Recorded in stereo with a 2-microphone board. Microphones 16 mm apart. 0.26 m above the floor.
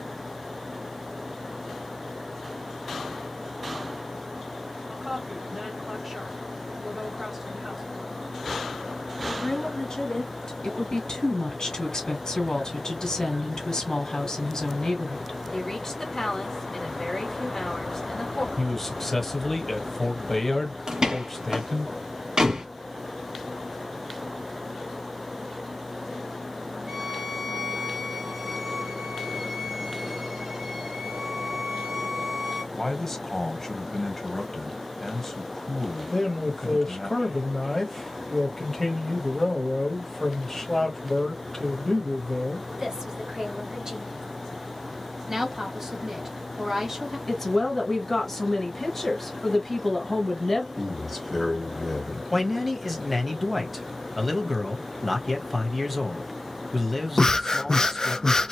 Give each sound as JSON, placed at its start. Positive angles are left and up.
{"t": 4.9, "sound": "a woman speaking", "side_deg": -20, "distance_m": 1.4}
{"t": 9.2, "sound": "a woman speaking", "side_deg": 40, "distance_m": 1.3}
{"t": 10.6, "sound": "a woman speaking", "side_deg": 40, "distance_m": 1.6}
{"t": 15.5, "sound": "a woman speaking", "side_deg": 25, "distance_m": 1.3}
{"t": 18.6, "sound": "a man speaking", "side_deg": 10, "distance_m": 1.1}
{"t": 20.9, "sound": "a door slam", "side_deg": -60, "distance_m": 1.4}
{"t": 26.9, "sound": "a violin", "side_deg": -45, "distance_m": 2.0}
{"t": 32.7, "sound": "a man speaking", "side_deg": 15, "distance_m": 1.1}
{"t": 36.1, "sound": "a man speaking", "side_deg": 10, "distance_m": 1.1}
{"t": 42.8, "sound": "a woman speaking", "side_deg": -45, "distance_m": 2.0}
{"t": 45.3, "sound": "a woman speaking", "side_deg": -35, "distance_m": 1.3}
{"t": 47.3, "sound": "a woman speaking", "side_deg": 15, "distance_m": 1.8}
{"t": 50.8, "sound": "a man speaking", "side_deg": -10, "distance_m": 2.0}
{"t": 52.3, "sound": "a man speaking", "side_deg": -5, "distance_m": 1.2}
{"t": 57.2, "sound": "breathing", "side_deg": 35, "distance_m": 0.5}